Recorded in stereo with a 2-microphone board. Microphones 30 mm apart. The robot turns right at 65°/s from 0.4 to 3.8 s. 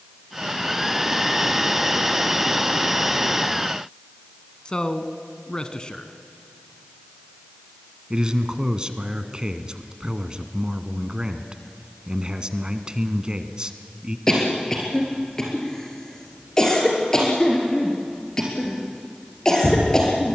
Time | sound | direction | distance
4.7 | a man speaking | 30° left (ahead or behind) | 1.2 m
8.1 | a man speaking | 30° right (ahead or behind) | 1.3 m
14.3 | a cough | 20° left (ahead or behind) | 3.5 m